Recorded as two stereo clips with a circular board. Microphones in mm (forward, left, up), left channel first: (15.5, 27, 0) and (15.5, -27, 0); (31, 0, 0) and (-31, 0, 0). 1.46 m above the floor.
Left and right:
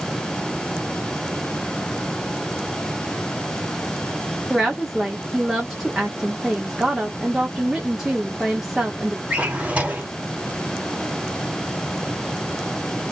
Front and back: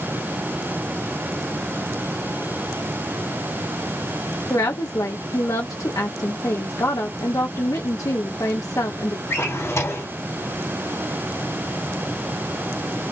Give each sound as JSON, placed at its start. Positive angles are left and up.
{"t": 4.5, "sound": "a woman speaking", "azimuth_deg": -10, "distance_m": 0.7}
{"t": 9.3, "sound": "a drawer", "azimuth_deg": -30, "distance_m": 1.6}